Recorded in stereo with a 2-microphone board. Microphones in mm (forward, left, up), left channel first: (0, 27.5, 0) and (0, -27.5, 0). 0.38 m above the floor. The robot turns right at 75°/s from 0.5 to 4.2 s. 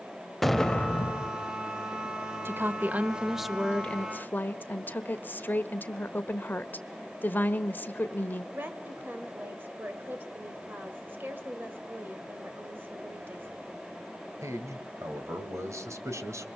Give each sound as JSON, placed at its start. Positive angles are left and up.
{"t": 0.4, "sound": "an explosion", "azimuth_deg": 5, "distance_m": 0.7}
{"t": 2.5, "sound": "a woman speaking", "azimuth_deg": -75, "distance_m": 1.0}
{"t": 8.5, "sound": "a woman speaking", "side_deg": -35, "distance_m": 1.6}
{"t": 14.4, "sound": "a man speaking", "side_deg": -60, "distance_m": 2.0}